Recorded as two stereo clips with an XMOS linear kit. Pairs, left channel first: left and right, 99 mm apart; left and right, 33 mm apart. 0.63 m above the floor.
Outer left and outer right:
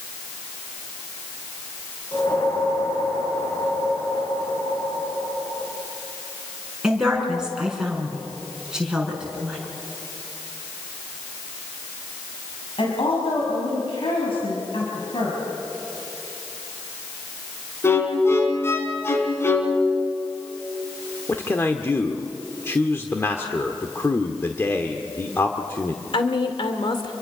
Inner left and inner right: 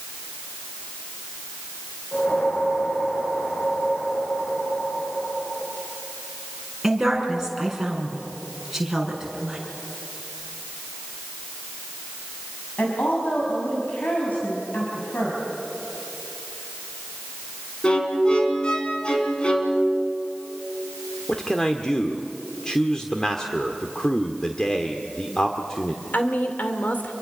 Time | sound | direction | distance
2.1 | a whoosh | 45° left (ahead or behind) | 6 m
6.8 | a woman speaking | 5° right (ahead or behind) | 6 m
12.8 | a woman speaking | 65° left (ahead or behind) | 5.5 m
17.8 | a violin | 25° left (ahead or behind) | 3 m
21.3 | a man speaking | 25° left (ahead or behind) | 1.3 m
26.1 | a woman speaking | 60° left (ahead or behind) | 2.0 m